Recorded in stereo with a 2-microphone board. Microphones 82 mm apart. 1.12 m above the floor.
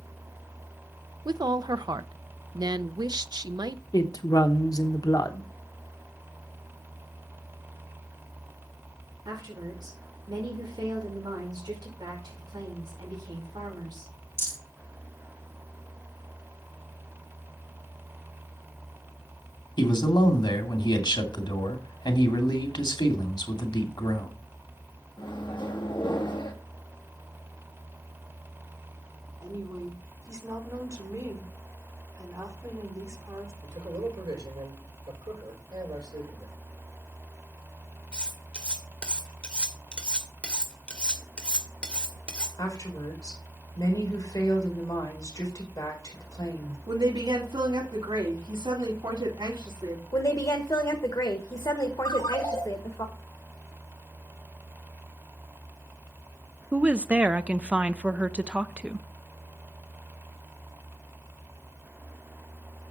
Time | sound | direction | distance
1.2 | a woman speaking | 60° right (ahead or behind) | 0.7 m
3.9 | a woman speaking | 50° left (ahead or behind) | 0.9 m
9.2 | a woman speaking | 65° right (ahead or behind) | 4.5 m
14.4 | a rattle | 30° left (ahead or behind) | 6.5 m
19.8 | a man speaking | 75° left (ahead or behind) | 2 m
25.2 | a microwave | 75° left (ahead or behind) | 1.9 m
29.4 | a woman speaking | 40° right (ahead or behind) | 7 m
33.6 | a man speaking | 65° right (ahead or behind) | 5 m
38.1 | cutlery clinking | 15° left (ahead or behind) | 2 m
42.6 | a woman speaking | 50° left (ahead or behind) | 4.5 m
46.9 | a woman speaking | 75° right (ahead or behind) | 3.5 m
50.1 | a woman speaking | 60° left (ahead or behind) | 1.4 m
52.0 | a ringtone | 65° left (ahead or behind) | 3.5 m
56.7 | a woman speaking | 20° right (ahead or behind) | 0.6 m